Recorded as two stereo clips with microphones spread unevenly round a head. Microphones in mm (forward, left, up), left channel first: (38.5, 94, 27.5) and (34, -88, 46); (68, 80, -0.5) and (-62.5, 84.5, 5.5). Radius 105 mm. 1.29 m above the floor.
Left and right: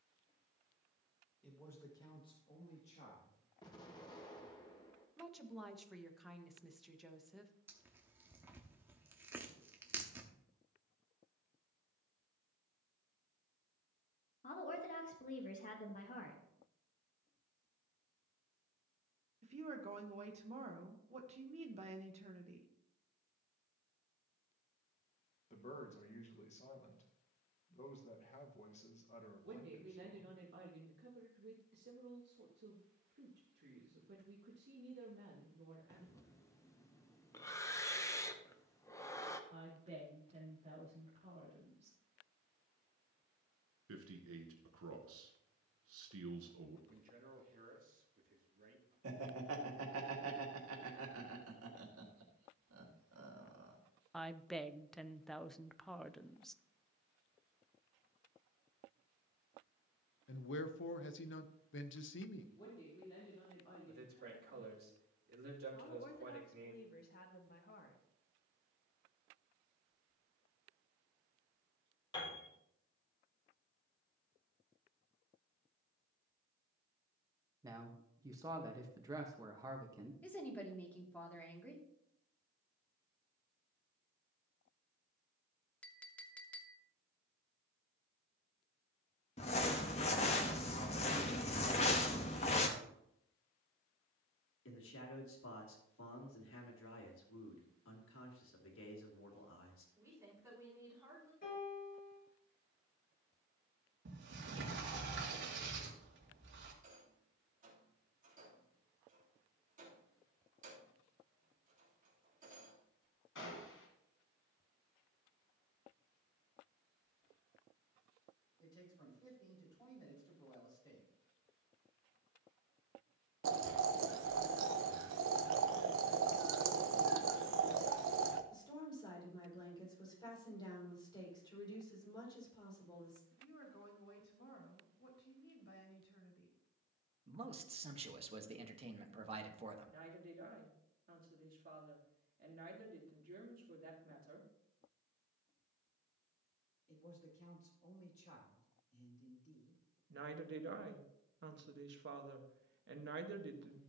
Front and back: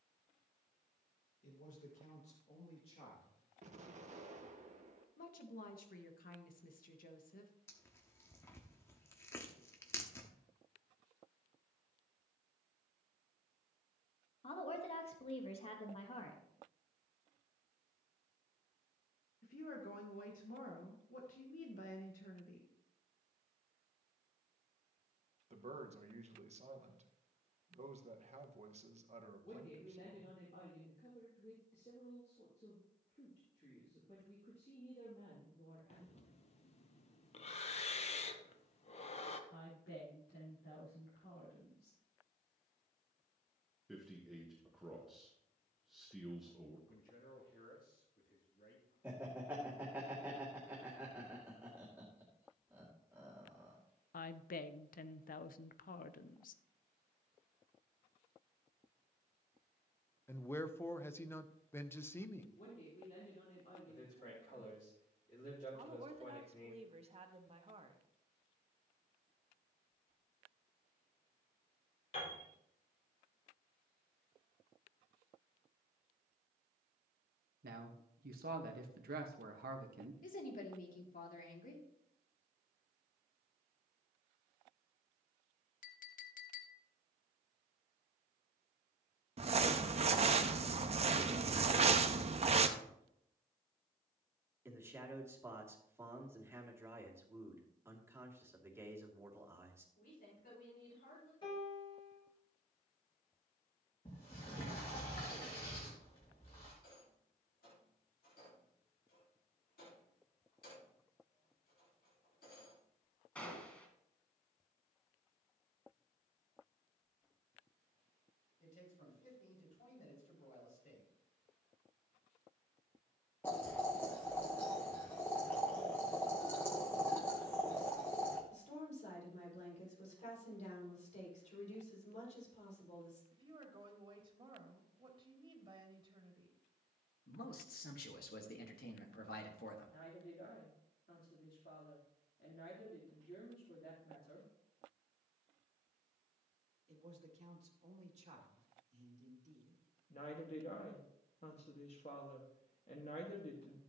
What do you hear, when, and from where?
1.4 s a man speaking: 5° left, 1.6 m; by 3.4 s 45° left, 2.5 m
3.6 s an explosion: 155° left, 1.4 m
5.2 s a woman speaking: straight ahead, 1.5 m
7.7 s tearing paper: 45° right, 0.8 m
14.4 s a woman speaking: 40° left, 1.3 m
19.4 s a woman speaking: 35° right, 1.2 m
25.5 s a man speaking: 145° left, 1.5 m
29.4 s a woman speaking: 65° right, 2 m
35.9 s breathing: 20° left, 0.9 m
39.5 s a woman speaking: 35° right, 3.5 m
43.9 s a man speaking: 95° right, 1.1 m
46.9 s a man speaking: 45° right, 2.5 m
49.0 s laughter: 100° right, 2 m
54.1 s a woman speaking: 5° left, 0.6 m
60.3 s a man speaking: 70° left, 0.9 m
62.6 s a woman speaking: 25° left, 3.5 m
63.9 s a man speaking: 60° right, 3 m
65.7 s a woman speaking: 135° left, 1.6 m
72.1 s a piano: 25° left, 6.5 m
77.6 s a man speaking: 165° right, 1.3 m
80.2 s a woman speaking: 10° left, 2.5 m
85.8 s a clink: 5° left, 0.7 m
89.4 s crumpling: 150° left, 0.8 m
94.7 s a man speaking: 110° left, 2.5 m
100.0 s a woman speaking: 10° right, 5 m
101.4 s a piano: 45° left, 7 m
104.0 s a sliding door: 65° right, 2.5 m
106.8 s a rattle: 45° right, 3.5 m
113.3 s a gunshot: 80° left, 2.5 m
118.6 s a man speaking: 20° left, 6 m
123.4 s boiling: 85° right, 1.0 m
128.5 s a woman speaking: 25° left, 5 m
133.3 s a woman speaking: 125° left, 2.5 m
137.3 s a man speaking: 35° right, 1.4 m
139.9 s a woman speaking: 50° right, 3 m
146.9 s a man speaking: 145° left, 2.5 m
150.1 s a woman speaking: 65° right, 1.4 m